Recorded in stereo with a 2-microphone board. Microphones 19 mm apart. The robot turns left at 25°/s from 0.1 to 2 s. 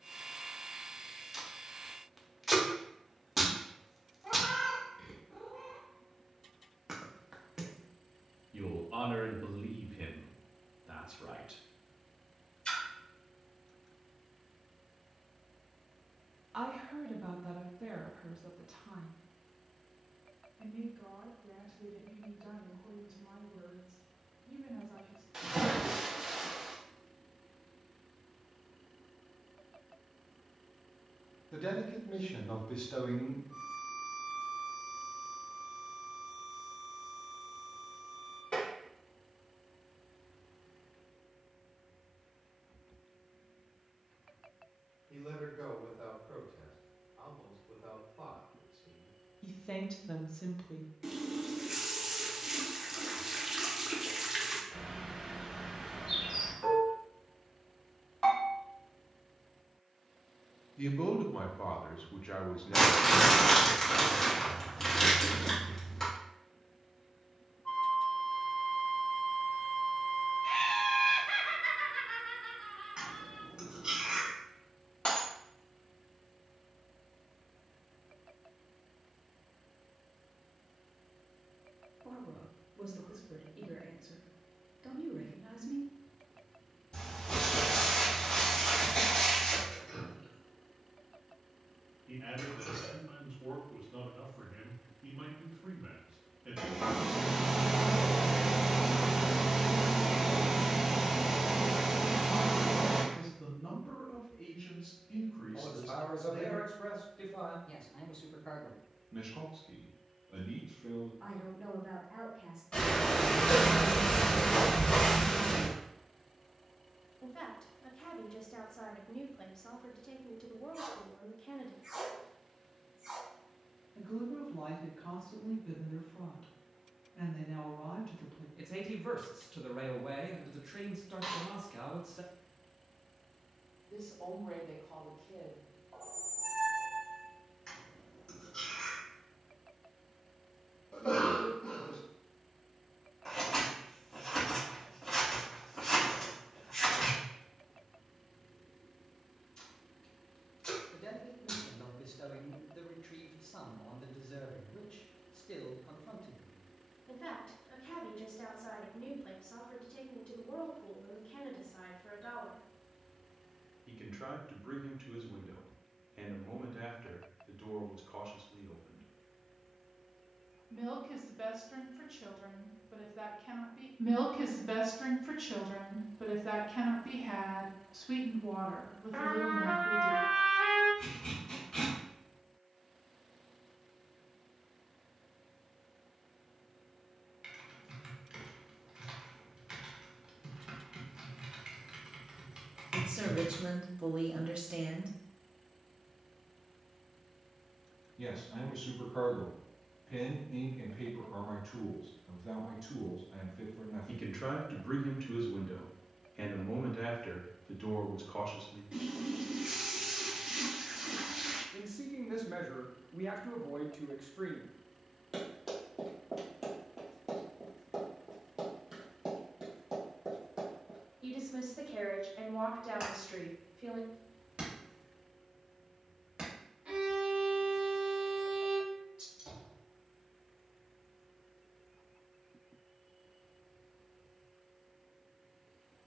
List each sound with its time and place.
1.3 s tape being pulled: 20° right (ahead or behind), 0.6 m; by 4.5 s 10° right (ahead or behind), 0.6 m
4.2 s a cat meowing: 10° left (ahead or behind), 0.7 m
6.9 s a thud: 20° right (ahead or behind), 0.6 m
8.5 s a man speaking: 50° right (ahead or behind), 0.7 m
12.7 s a splash: 60° left (ahead or behind), 0.7 m
16.5 s a woman speaking: 35° right (ahead or behind), 0.5 m
20.6 s a woman speaking: 50° right (ahead or behind), 1.6 m
25.3 s a splash: 40° right (ahead or behind), 0.8 m
31.5 s a man speaking: 60° left (ahead or behind), 0.8 m
33.5 s a violin: 5° right (ahead or behind), 1.1 m
38.5 s tapping: 75° left (ahead or behind), 1.7 m
45.1 s a man speaking: 70° right (ahead or behind), 1.5 m
49.4 s a woman speaking: 45° left (ahead or behind), 0.5 m
51.0 s a running tap: 25° right (ahead or behind), 0.5 m
54.7 s a bird: 70° right (ahead or behind), 1.7 m
56.6 s dishes clattering: 35° right (ahead or behind), 1.2 m
58.2 s a bell: 30° left (ahead or behind), 0.7 m
60.8 s a man speaking: 55° left (ahead or behind), 0.5 m
62.7 s crumpling: 20° left (ahead or behind), 1.0 m
67.7 s a flute: 35° left (ahead or behind), 0.6 m
70.4 s laughter: 30° left (ahead or behind), 0.8 m
73.0 s cutlery clinking: 65° right (ahead or behind), 1.5 m
75.0 s breaking glass: 70° left (ahead or behind), 1.7 m
82.0 s a woman speaking: 45° right (ahead or behind), 1.0 m
86.9 s crumpling: 55° left (ahead or behind), 1.9 m
89.7 s dripping: 35° left (ahead or behind), 1.1 m
92.1 s a man speaking: 70° right (ahead or behind), 0.9 m
96.6 s a hair dryer: 50° right (ahead or behind), 1.0 m
103.1 s a man speaking: 70° left (ahead or behind), 1.0 m
105.5 s a man speaking: 55° left (ahead or behind), 0.9 m
107.7 s a man speaking: 55° left (ahead or behind), 0.7 m
109.1 s a man speaking: 40° right (ahead or behind), 0.7 m
111.2 s a woman speaking: 45° right (ahead or behind), 1.4 m
112.7 s breathing: 65° left (ahead or behind), 1.2 m
117.2 s a woman speaking: 30° left (ahead or behind), 0.6 m
120.7 s tape being pulled: 35° right (ahead or behind), 1.1 m
124.0 s a woman speaking: 40° left (ahead or behind), 1.3 m
128.6 s a man speaking: 20° right (ahead or behind), 0.9 m
131.2 s a snare drum: 10° left (ahead or behind), 0.9 m
133.9 s a woman speaking: 15° left (ahead or behind), 1.1 m
135.9 s a squeak: 75° right (ahead or behind), 1.5 m
137.7 s cutlery clinking: 45° left (ahead or behind), 1.2 m
140.9 s a cough: 75° left (ahead or behind), 0.8 m
143.2 s scissors: 20° left (ahead or behind), 1.5 m
149.6 s tape being pulled: 50° left (ahead or behind), 0.8 m
150.9 s a man speaking: 45° left (ahead or behind), 0.8 m
157.1 s a woman speaking: 70° left (ahead or behind), 1.6 m
163.9 s a man speaking: 45° right (ahead or behind), 0.9 m
170.7 s a woman speaking: 25° right (ahead or behind), 0.7 m
174.0 s a woman speaking: 10° right (ahead or behind), 0.8 m
179.1 s a trumpet: 55° right (ahead or behind), 0.8 m
181.0 s a zipper: 45° left (ahead or behind), 1.8 m
187.4 s typing on a keyboard: 50° right (ahead or behind), 0.7 m
192.9 s a woman speaking: 75° right (ahead or behind), 0.7 m
198.2 s a man speaking: 5° right (ahead or behind), 1.3 m
204.1 s a man speaking: 25° left (ahead or behind), 0.9 m
208.9 s a running tap: 80° right, 1.4 m
211.7 s a man speaking: 15° right (ahead or behind), 0.5 m
215.3 s running footsteps: 5° left (ahead or behind), 1.6 m; by 221.0 s 40° right (ahead or behind), 2 m
221.2 s a woman speaking: 60° right (ahead or behind), 1.8 m
223.0 s hammering: 80° right, 1.6 m
226.8 s a violin: 80° right, 0.7 m
229.2 s a gunshot: 55° right (ahead or behind), 1.6 m